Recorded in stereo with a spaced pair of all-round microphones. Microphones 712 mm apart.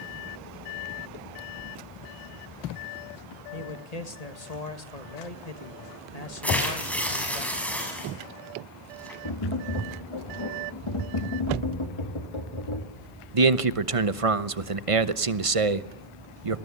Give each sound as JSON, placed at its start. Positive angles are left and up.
{"t": 3.5, "sound": "a man speaking", "side_deg": 60, "distance_m": 2.0}
{"t": 6.4, "sound": "tearing paper", "side_deg": 0, "distance_m": 6.5}
{"t": 9.2, "sound": "tapping", "side_deg": 40, "distance_m": 2.0}
{"t": 13.3, "sound": "a man speaking", "side_deg": -50, "distance_m": 1.1}